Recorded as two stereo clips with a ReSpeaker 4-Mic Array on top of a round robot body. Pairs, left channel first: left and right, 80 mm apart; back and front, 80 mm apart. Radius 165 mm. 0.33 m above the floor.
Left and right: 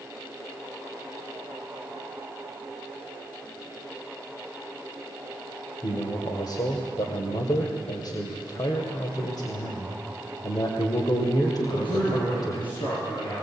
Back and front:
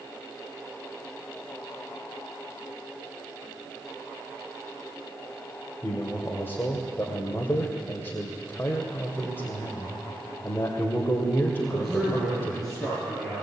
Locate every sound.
5.8 s a man speaking: 120° left, 2 m
11.6 s a man speaking: 95° left, 8 m